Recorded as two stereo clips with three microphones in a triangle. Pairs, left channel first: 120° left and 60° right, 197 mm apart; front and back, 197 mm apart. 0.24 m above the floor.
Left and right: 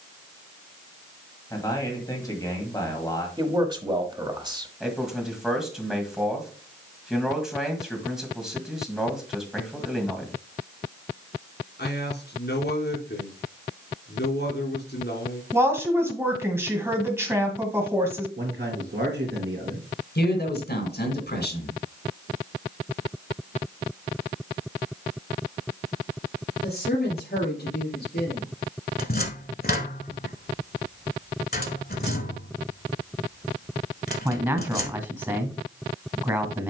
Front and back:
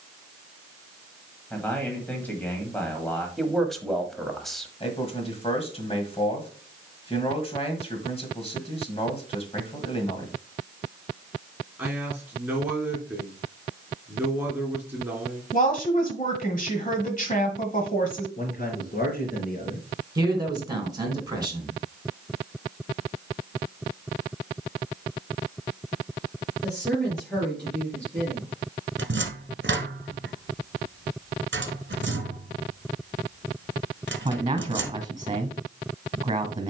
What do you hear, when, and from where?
1.5 s a man speaking: 70° left, 1.7 m
3.4 s a man speaking: 85° right, 1.2 m
4.8 s a man speaking: 25° left, 1.7 m
11.8 s a man speaking: 100° left, 2.5 m
15.5 s a woman speaking: 10° left, 1.5 m
18.4 s a man speaking: 35° right, 3 m
20.1 s a man speaking: 115° left, 2.5 m
26.6 s a woman speaking: 85° left, 3.5 m
29.0 s a cupboard door: 160° left, 1.0 m
34.2 s a man speaking: 125° right, 1.4 m